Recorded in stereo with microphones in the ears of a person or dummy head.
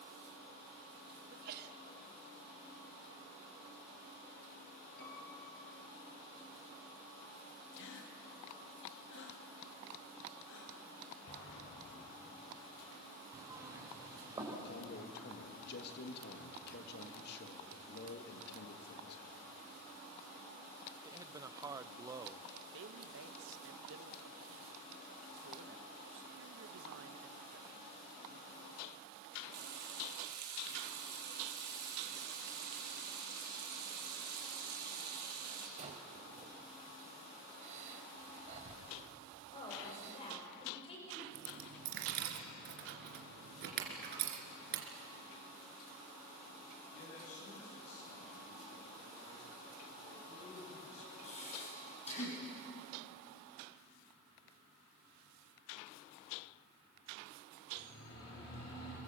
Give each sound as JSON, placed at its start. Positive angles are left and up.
{"t": 1.3, "sound": "a sneeze", "side_deg": -55, "distance_m": 2.0}
{"t": 5.0, "sound": "a piano", "side_deg": 60, "distance_m": 5.0}
{"t": 7.7, "sound": "a gasp", "side_deg": 70, "distance_m": 2.5}
{"t": 11.3, "sound": "an explosion", "side_deg": 70, "distance_m": 9.0}
{"t": 13.3, "sound": "knocking", "side_deg": -15, "distance_m": 5.0}
{"t": 14.7, "sound": "a man speaking", "side_deg": 60, "distance_m": 2.5}
{"t": 21.0, "sound": "a man speaking", "side_deg": -20, "distance_m": 0.6}
{"t": 22.7, "sound": "a woman speaking", "side_deg": -65, "distance_m": 1.8}
{"t": 29.5, "sound": "frying", "side_deg": -60, "distance_m": 3.5}
{"t": 35.8, "sound": "breathing", "side_deg": -40, "distance_m": 3.0}
{"t": 39.5, "sound": "a woman speaking", "side_deg": 35, "distance_m": 6.5}
{"t": 41.3, "sound": "a dropped coin", "side_deg": -55, "distance_m": 2.5}
{"t": 46.9, "sound": "a man speaking", "side_deg": 85, "distance_m": 9.5}
{"t": 51.2, "sound": "breathing", "side_deg": 40, "distance_m": 6.0}
{"t": 57.8, "sound": "a siren", "side_deg": 70, "distance_m": 10.0}